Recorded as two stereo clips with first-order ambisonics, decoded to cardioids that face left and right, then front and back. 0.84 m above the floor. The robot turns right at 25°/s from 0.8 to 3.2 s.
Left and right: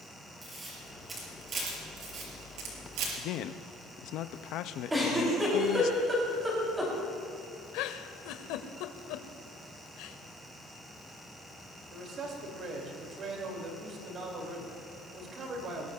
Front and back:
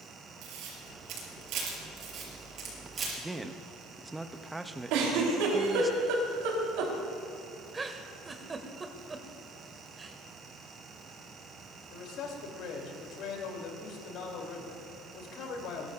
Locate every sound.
0.4 s a camera shutter: 170° right, 4.5 m; by 3.1 s 110° right, 4.5 m
3.2 s a man speaking: 100° left, 0.7 m
4.9 s a giggle: 170° right, 4.5 m
7.7 s a giggle: 105° left, 1.0 m
11.9 s a man speaking: 40° right, 3.5 m